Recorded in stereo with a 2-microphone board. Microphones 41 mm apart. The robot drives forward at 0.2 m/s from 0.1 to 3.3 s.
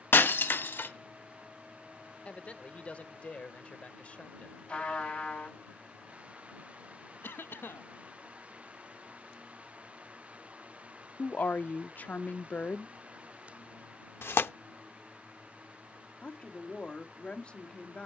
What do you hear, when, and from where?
0.1 s breaking glass: 65° left (ahead or behind), 1.8 m
2.2 s a man speaking: 35° left (ahead or behind), 0.9 m
4.7 s a trumpet: 25° left (ahead or behind), 4.5 m
7.2 s a cough: 65° left (ahead or behind), 0.8 m
11.2 s a woman speaking: 45° left (ahead or behind), 0.5 m
14.2 s tearing paper: 70° left (ahead or behind), 0.6 m
16.2 s a woman speaking: 25° left (ahead or behind), 1.6 m